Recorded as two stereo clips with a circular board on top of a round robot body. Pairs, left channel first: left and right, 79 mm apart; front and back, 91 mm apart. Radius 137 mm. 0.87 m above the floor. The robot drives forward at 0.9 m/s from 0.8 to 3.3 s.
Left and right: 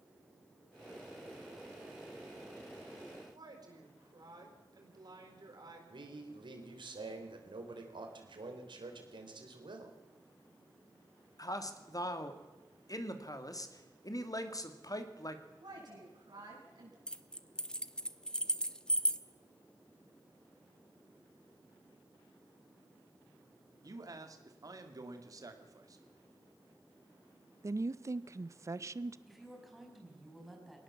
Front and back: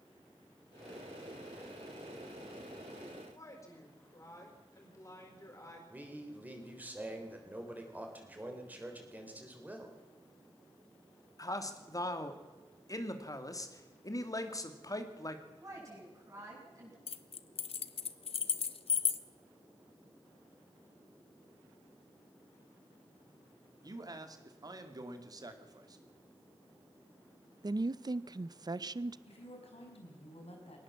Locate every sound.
3.3 s a woman speaking: 60° right, 4.5 m
5.9 s a man speaking: 110° right, 4 m
11.4 s a man speaking: 50° left, 2.5 m
15.6 s a woman speaking: 125° right, 8 m
17.1 s keys jangling: 10° left, 0.9 m
23.8 s a man speaking: 135° right, 2.5 m
27.6 s a woman speaking: 140° right, 0.7 m
29.3 s a woman speaking: straight ahead, 5.5 m